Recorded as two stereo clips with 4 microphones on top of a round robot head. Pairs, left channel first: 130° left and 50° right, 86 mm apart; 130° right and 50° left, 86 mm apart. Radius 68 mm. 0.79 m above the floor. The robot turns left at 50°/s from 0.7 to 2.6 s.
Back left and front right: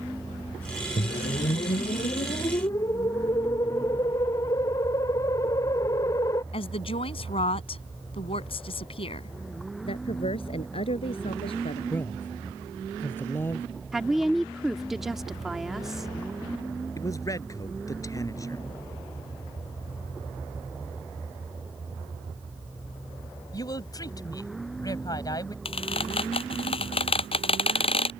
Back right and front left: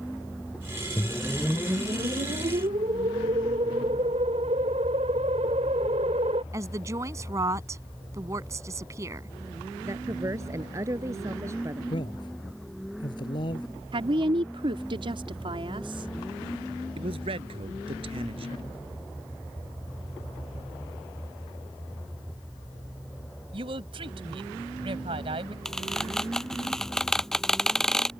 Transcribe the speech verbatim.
As the joints rot, the warts disappear. That perverse and utterly selfish brother. And the love. Had we any proof to justify us? It was Redcoat, the Tanager. You will treat me, replied I with...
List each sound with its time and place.
1.0 s a whoosh: 155° left; by 6.4 s 70° left
6.5 s a woman speaking: 110° left
9.8 s a woman speaking: 110° left
11.9 s a man speaking: 165° right
13.9 s a woman speaking: 35° left
17.0 s a man speaking: 75° left
23.5 s a woman speaking: 80° left
25.6 s a squeak: 145° left